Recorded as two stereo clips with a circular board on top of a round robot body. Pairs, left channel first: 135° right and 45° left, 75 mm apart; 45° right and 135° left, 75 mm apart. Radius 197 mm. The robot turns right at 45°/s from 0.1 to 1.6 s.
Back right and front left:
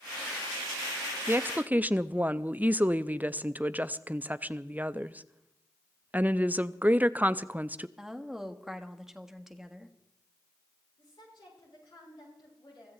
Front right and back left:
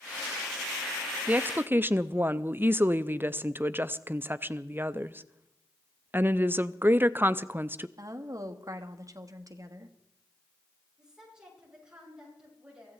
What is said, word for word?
The explication of one will easily lead us into a just conception of the others, and it is of greater consequence to— Oh, cried all the children together.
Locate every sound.
1.3 s a woman speaking: 85° left, 0.8 m; by 7.9 s 100° left, 0.8 m
8.0 s a woman speaking: 130° left, 1.7 m
11.0 s a woman speaking: 145° right, 7.5 m